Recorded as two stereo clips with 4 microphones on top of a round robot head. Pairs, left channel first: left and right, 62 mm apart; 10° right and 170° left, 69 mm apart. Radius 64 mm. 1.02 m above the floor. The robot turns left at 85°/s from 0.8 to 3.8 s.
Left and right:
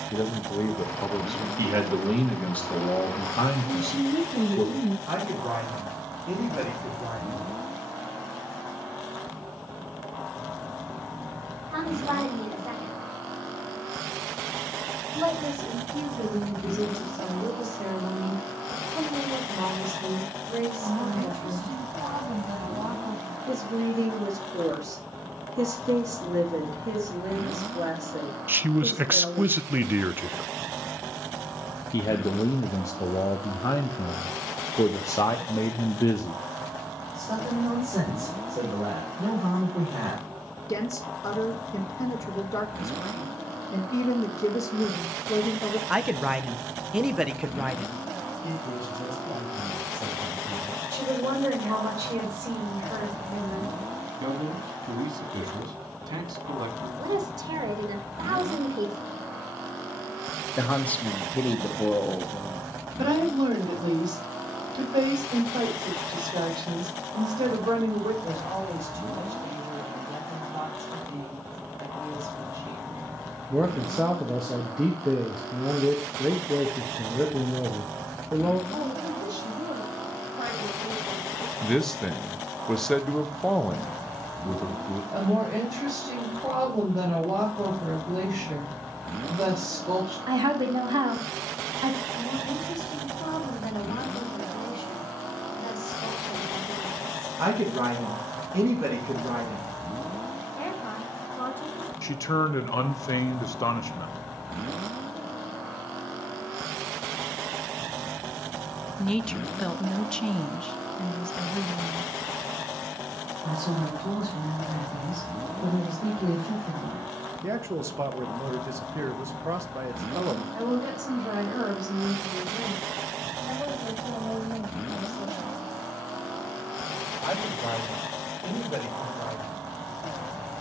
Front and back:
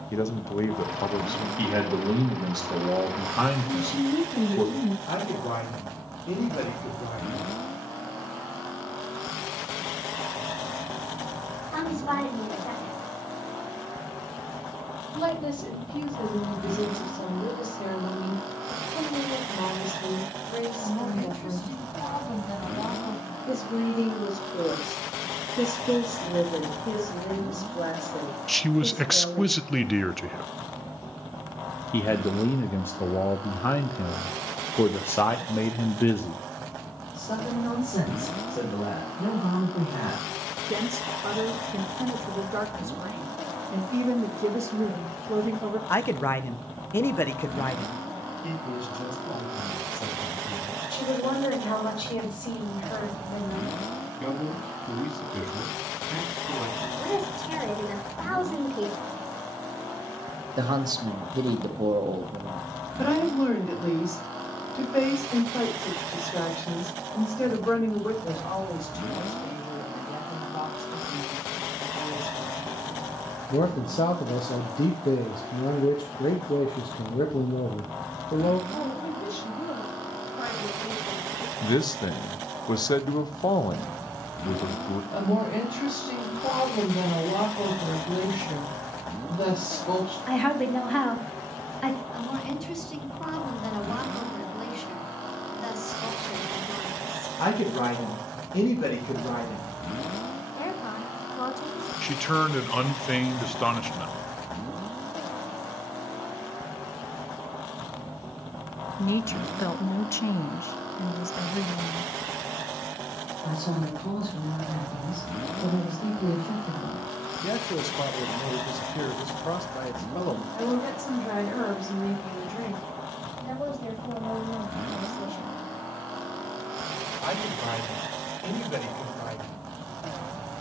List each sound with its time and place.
0.1 s a man speaking: 40° left, 0.7 m; by 1.5 s 20° right, 0.7 m
1.6 s a man speaking: 120° right, 1.8 m; by 4.7 s 55° left, 1.8 m
3.6 s a woman speaking: 50° right, 5.5 m; by 5.0 s 65° right, 5.5 m
5.1 s a man speaking: 15° right, 2.5 m
11.7 s a woman speaking: 50° right, 5 m
15.1 s a woman speaking: 25° right, 3 m
20.8 s a woman speaking: 60° right, 6 m
23.5 s a woman speaking: 45° right, 2.5 m
28.5 s a man speaking: 95° right, 0.5 m
31.9 s a man speaking: 50° left, 0.5 m
37.1 s a man speaking: 40° right, 3.5 m
40.7 s a woman speaking: 125° left, 1.2 m
45.9 s a man speaking: 20° right, 0.6 m
48.4 s a man speaking: 35° right, 6 m
50.9 s a woman speaking: 30° right, 4.5 m
54.2 s a man speaking: 95° right, 1.7 m
57.0 s a woman speaking: 100° right, 1.3 m
60.6 s a man speaking: 155° left, 1.0 m
63.0 s a woman speaking: 75° right, 2 m
68.2 s a woman speaking: 40° right, 4 m
73.5 s a man speaking: straight ahead, 0.8 m
78.7 s a woman speaking: 65° right, 6.5 m
81.6 s a man speaking: 5° left, 0.7 m
85.1 s a woman speaking: 25° right, 3 m
90.3 s a woman speaking: 90° right, 1.8 m
92.1 s a woman speaking: 75° left, 1.9 m
97.4 s a man speaking: 35° right, 1.8 m
100.6 s a woman speaking: 30° left, 1.2 m
102.0 s a man speaking: 75° left, 0.7 m
109.0 s a woman speaking: 15° left, 0.5 m
113.4 s a woman speaking: 35° right, 4.5 m
117.4 s a man speaking: 40° right, 0.8 m
120.5 s a woman speaking: 55° right, 5.5 m
123.4 s a woman speaking: 55° right, 3 m
127.2 s a man speaking: 55° left, 2.5 m